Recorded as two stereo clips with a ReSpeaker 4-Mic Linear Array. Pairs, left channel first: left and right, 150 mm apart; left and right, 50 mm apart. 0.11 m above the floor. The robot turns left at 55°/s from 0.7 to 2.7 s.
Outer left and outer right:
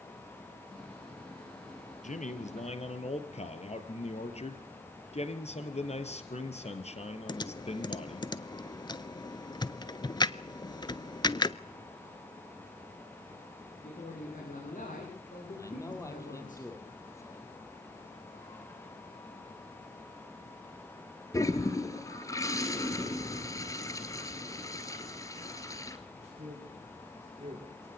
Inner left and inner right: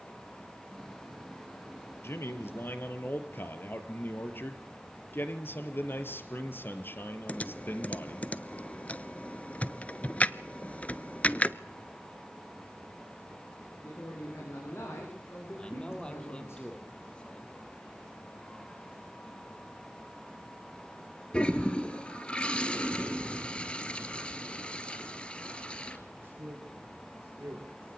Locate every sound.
2.0 s a man speaking: 100° left, 2.5 m; by 8.3 s 60° left, 2.5 m
7.3 s typing on a keyboard: 30° left (ahead or behind), 0.6 m
13.8 s a man speaking: 60° left (ahead or behind), 7 m
15.6 s a man speaking: 20° left (ahead or behind), 3 m
21.3 s a toilet flushing: 20° left (ahead or behind), 2 m
26.1 s a man speaking: 45° right (ahead or behind), 7.5 m